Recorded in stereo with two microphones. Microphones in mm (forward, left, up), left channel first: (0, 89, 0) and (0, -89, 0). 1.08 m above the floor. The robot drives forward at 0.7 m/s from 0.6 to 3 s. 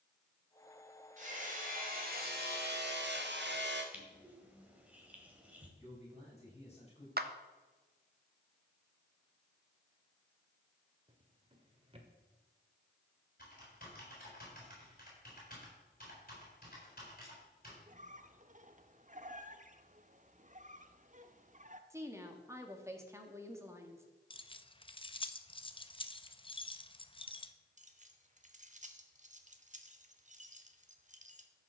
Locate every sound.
1.2 s hammering: 40° right (ahead or behind), 2.5 m; by 3.8 s 70° right (ahead or behind), 1.9 m
3.9 s crushing: 5° right (ahead or behind), 2 m
5.8 s a man speaking: 35° left (ahead or behind), 7 m
7.2 s a clap: 60° right (ahead or behind), 0.9 m
11.1 s a drawer: 30° right (ahead or behind), 1.7 m
13.4 s typing on a keyboard: 50° left (ahead or behind), 7 m
17.9 s a squeak: 45° right (ahead or behind), 0.9 m
21.9 s a woman speaking: 15° right (ahead or behind), 1.9 m
24.3 s keys jangling: 30° left (ahead or behind), 0.7 m
27.8 s keys jangling: 40° right (ahead or behind), 1.1 m